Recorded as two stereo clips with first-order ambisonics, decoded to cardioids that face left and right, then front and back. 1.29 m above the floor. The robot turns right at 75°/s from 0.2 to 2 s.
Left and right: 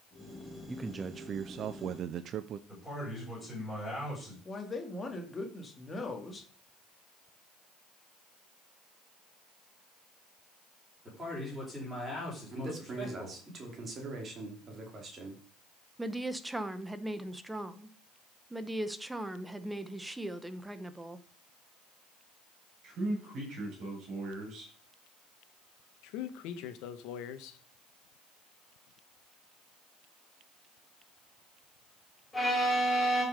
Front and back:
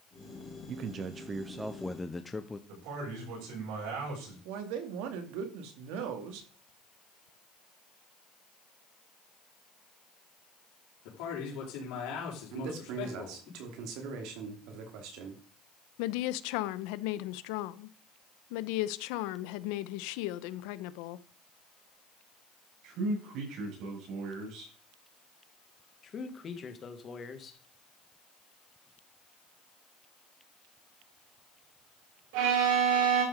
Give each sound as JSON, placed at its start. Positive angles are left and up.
{"t": 0.7, "sound": "a man speaking", "azimuth_deg": -175, "distance_m": 0.5}
{"t": 2.7, "sound": "a man speaking", "azimuth_deg": -175, "distance_m": 7.0}
{"t": 4.5, "sound": "a man speaking", "azimuth_deg": 165, "distance_m": 2.0}
{"t": 11.1, "sound": "a man speaking", "azimuth_deg": -5, "distance_m": 4.5}
{"t": 12.5, "sound": "a man speaking", "azimuth_deg": -155, "distance_m": 3.0}
{"t": 16.0, "sound": "a woman speaking", "azimuth_deg": -5, "distance_m": 0.8}
{"t": 22.8, "sound": "a man speaking", "azimuth_deg": -145, "distance_m": 7.0}
{"t": 26.0, "sound": "a man speaking", "azimuth_deg": 65, "distance_m": 1.6}
{"t": 32.3, "sound": "a violin", "azimuth_deg": 175, "distance_m": 7.0}